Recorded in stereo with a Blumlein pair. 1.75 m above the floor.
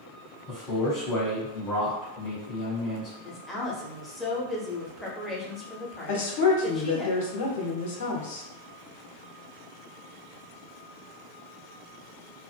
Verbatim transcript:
The floor swayed and rocked beneath the young man's. Miss Allison was so busy with preparations for the party. I swear to you that had... there's nothing in this house.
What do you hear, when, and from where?
0.5 s a man speaking: 30° left, 1.1 m
3.2 s a woman speaking: 10° left, 0.9 m
6.1 s a woman speaking: 55° left, 0.9 m